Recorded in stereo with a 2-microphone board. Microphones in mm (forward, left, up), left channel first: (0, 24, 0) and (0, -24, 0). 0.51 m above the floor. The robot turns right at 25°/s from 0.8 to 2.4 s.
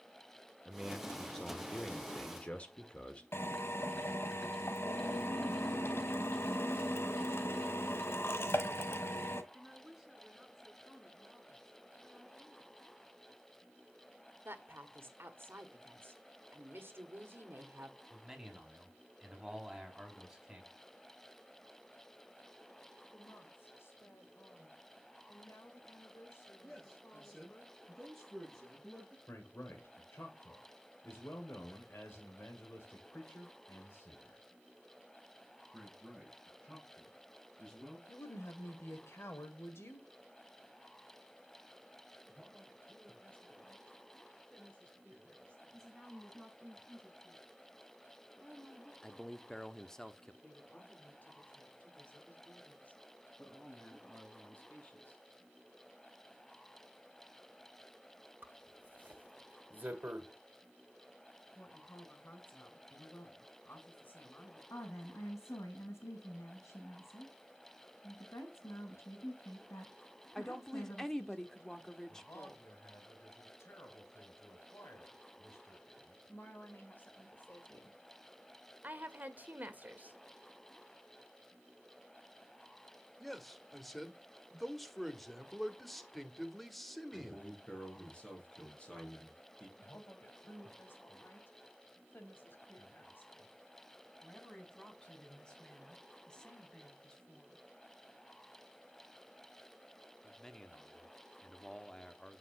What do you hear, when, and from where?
0.7 s a man speaking: straight ahead, 1.5 m; by 3.2 s 40° left, 1.5 m
3.3 s a drill: 60° left (ahead or behind), 1.5 m
9.5 s a woman speaking: centre (ahead or behind), 7.5 m
14.4 s a woman speaking: 55° right (ahead or behind), 2.0 m
18.1 s a man speaking: 10° right (ahead or behind), 4.5 m
23.1 s a woman speaking: 55° left (ahead or behind), 2.5 m
26.6 s a man speaking: 5° left (ahead or behind), 7 m
29.3 s a man speaking: 55° left (ahead or behind), 2.5 m
35.7 s a man speaking: 10° left (ahead or behind), 5.5 m
38.1 s a woman speaking: 65° left (ahead or behind), 1.9 m
42.2 s a woman speaking: 20° left (ahead or behind), 7 m
45.7 s a woman speaking: 5° left (ahead or behind), 6.5 m
49.0 s a man speaking: 10° left (ahead or behind), 0.9 m
50.4 s a woman speaking: 35° left (ahead or behind), 6.5 m
53.4 s a man speaking: 30° left (ahead or behind), 8 m
58.4 s a zipper: 40° right (ahead or behind), 1.7 m
61.5 s a woman speaking: 45° left (ahead or behind), 2.5 m
64.7 s a woman speaking: 75° left (ahead or behind), 3.5 m
70.3 s a woman speaking: 10° left (ahead or behind), 1.3 m
72.1 s a man speaking: 60° left (ahead or behind), 4 m
76.3 s a woman speaking: 40° left (ahead or behind), 2.5 m
78.8 s a woman speaking: 40° right (ahead or behind), 1.8 m
83.2 s a man speaking: centre (ahead or behind), 1.4 m
87.1 s a man speaking: 20° left (ahead or behind), 7 m
89.8 s a woman speaking: 45° left (ahead or behind), 3.5 m
94.2 s a man speaking: 15° left (ahead or behind), 4 m
100.2 s a man speaking: 15° left (ahead or behind), 1.0 m